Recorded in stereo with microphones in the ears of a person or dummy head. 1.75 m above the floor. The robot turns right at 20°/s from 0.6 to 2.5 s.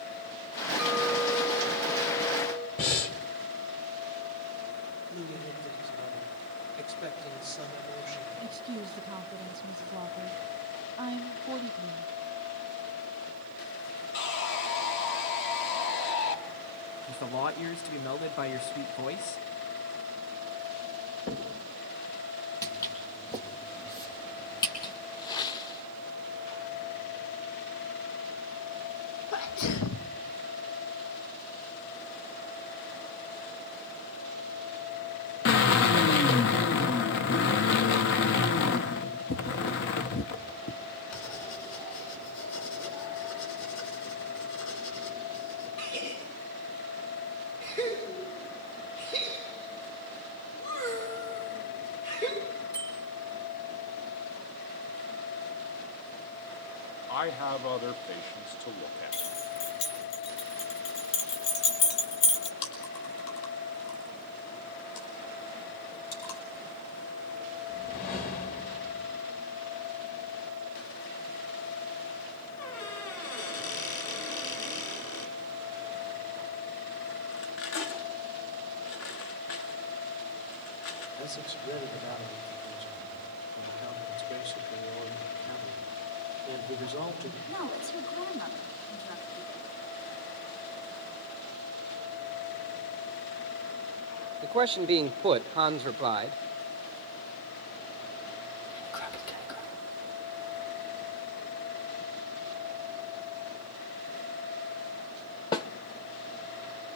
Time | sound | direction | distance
0.8 | a clink | 5° right | 1.8 m
2.8 | breathing | 45° left (ahead or behind) | 2.5 m
5.1 | a woman speaking | 50° left (ahead or behind) | 7 m
8.4 | a woman speaking | 20° right (ahead or behind) | 0.8 m
14.1 | sawing | 55° left (ahead or behind) | 1.3 m
17.1 | a man speaking | 50° left (ahead or behind) | 0.9 m
21.3 | a crack | 55° left (ahead or behind) | 3 m
22.6 | footsteps | 15° left (ahead or behind) | 2.5 m
25.2 | a whoosh | 20° left (ahead or behind) | 0.7 m
29.3 | a sneeze | 75° left (ahead or behind) | 0.8 m
35.5 | a drill | 55° left (ahead or behind) | 0.9 m
41.1 | writing | 90° left | 9.5 m
45.8 | a gasp | 30° left (ahead or behind) | 8.5 m
52.7 | a bicycle bell | 20° left (ahead or behind) | 4 m
57.1 | a man speaking | 55° left (ahead or behind) | 1.0 m
59.1 | keys jangling | 30° left (ahead or behind) | 1.2 m
62.6 | chewing | 65° left (ahead or behind) | 5.5 m
66.1 | chewing | 50° left (ahead or behind) | 9.5 m
67.7 | a whoosh | 40° left (ahead or behind) | 1.8 m
72.6 | a squeak | 70° left (ahead or behind) | 6 m
77.3 | cutlery clinking | 60° left (ahead or behind) | 1.8 m
81.2 | a man speaking | 55° left (ahead or behind) | 5 m
87.5 | a woman speaking | 60° left (ahead or behind) | 6.5 m
94.4 | a man speaking | 25° right (ahead or behind) | 0.5 m
98.7 | whispering | 70° left (ahead or behind) | 8 m
105.5 | a snare drum | 20° left (ahead or behind) | 0.9 m